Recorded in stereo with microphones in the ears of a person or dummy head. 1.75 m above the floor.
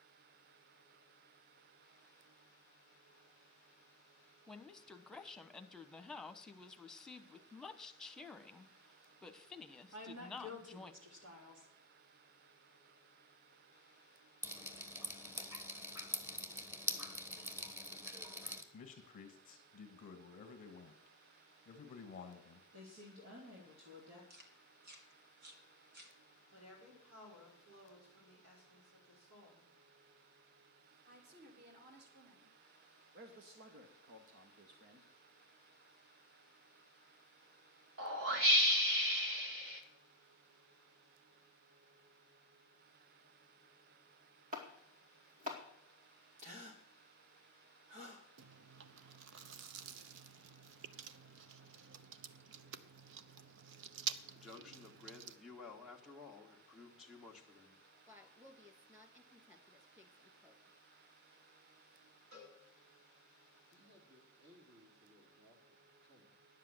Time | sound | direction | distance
4.5 | a woman speaking | 5° left (ahead or behind) | 1.0 m
9.9 | a woman speaking | 75° right (ahead or behind) | 3.5 m
14.4 | dripping | 10° right (ahead or behind) | 1.2 m
18.7 | a man speaking | 45° left (ahead or behind) | 1.7 m
22.7 | a woman speaking | 80° right | 3 m
24.3 | chewing | 55° right (ahead or behind) | 1.2 m
26.5 | a woman speaking | 85° right | 5 m
31.1 | a woman speaking | 55° right (ahead or behind) | 3 m
33.1 | a man speaking | 55° right (ahead or behind) | 0.9 m
38.0 | a whoosh | 60° right (ahead or behind) | 1.1 m
44.5 | chopping | 45° right (ahead or behind) | 2.5 m
46.4 | a gasp | 40° right (ahead or behind) | 1.4 m
48.4 | chewing | 70° right (ahead or behind) | 0.6 m
54.4 | a man speaking | 5° right (ahead or behind) | 1.7 m
58.1 | a woman speaking | 15° right (ahead or behind) | 2 m
62.3 | a cowbell | 85° right | 9.5 m
63.7 | a man speaking | 60° right (ahead or behind) | 3 m